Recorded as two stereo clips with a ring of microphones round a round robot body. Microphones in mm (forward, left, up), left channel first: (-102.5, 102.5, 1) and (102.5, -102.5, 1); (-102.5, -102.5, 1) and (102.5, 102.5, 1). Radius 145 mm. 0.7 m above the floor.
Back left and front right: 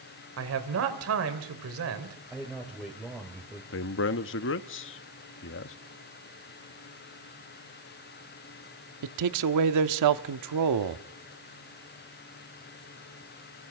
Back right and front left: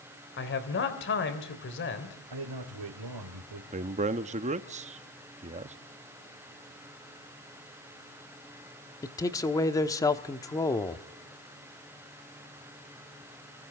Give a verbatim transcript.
I have not time to present. I did not wait long before... Same brand of cigarettes? Yes. It takes away their self-control.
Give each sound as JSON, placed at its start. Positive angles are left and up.
{"t": 0.4, "sound": "a man speaking", "azimuth_deg": -85, "distance_m": 3.5}
{"t": 2.3, "sound": "a man speaking", "azimuth_deg": 45, "distance_m": 3.0}
{"t": 3.7, "sound": "a man speaking", "azimuth_deg": 105, "distance_m": 0.8}
{"t": 9.0, "sound": "a man speaking", "azimuth_deg": -60, "distance_m": 1.3}